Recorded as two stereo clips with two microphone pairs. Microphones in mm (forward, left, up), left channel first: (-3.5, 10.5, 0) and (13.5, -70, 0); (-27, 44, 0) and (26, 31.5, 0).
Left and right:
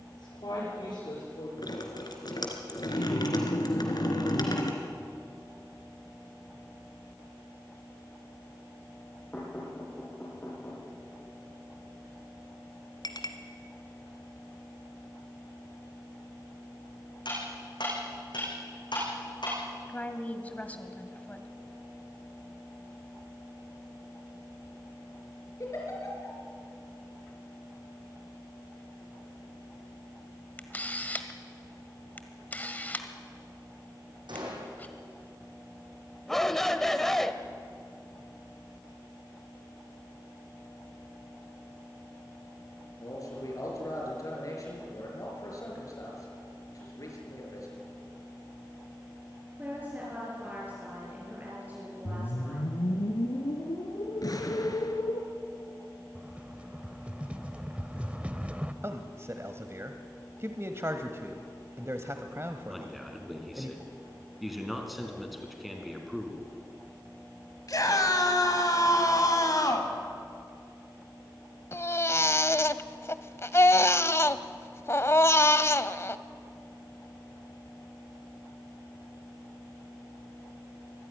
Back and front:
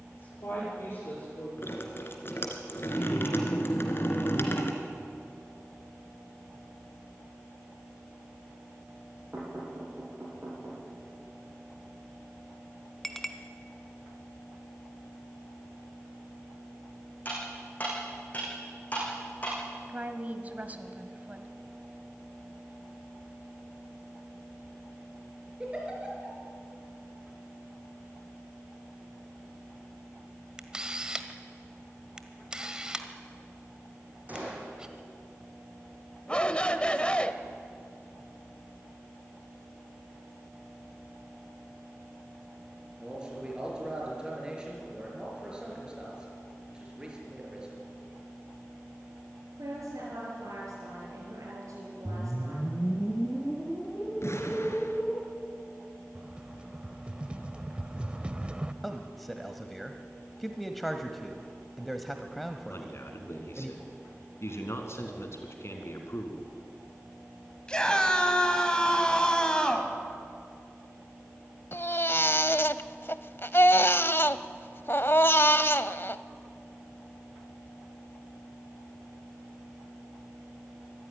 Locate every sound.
0.1 s a woman speaking: 125° left, 7.5 m
1.6 s dripping: 125° left, 2.5 m
9.3 s knocking: 35° left, 8.5 m
13.0 s a clink: 85° left, 1.6 m
17.2 s cutlery clinking: 105° left, 9.5 m
19.9 s a woman speaking: 35° left, 1.7 m
25.6 s a giggle: 55° left, 5.5 m
30.6 s a camera shutter: 50° left, 1.5 m
34.3 s a gunshot: 75° right, 5.5 m
36.3 s a shout: 175° right, 1.0 m
43.0 s a man speaking: 60° left, 6 m
49.6 s a woman speaking: 10° right, 5.5 m
52.0 s a whoosh: 85° left, 3 m
54.2 s an explosion: 135° left, 2 m
56.1 s a rattle: 45° right, 0.8 m
58.8 s a man speaking: 105° right, 1.2 m
62.7 s a man speaking: 165° right, 3.5 m
67.7 s a scream: 95° left, 2.5 m
71.7 s a baby crying: 145° left, 0.7 m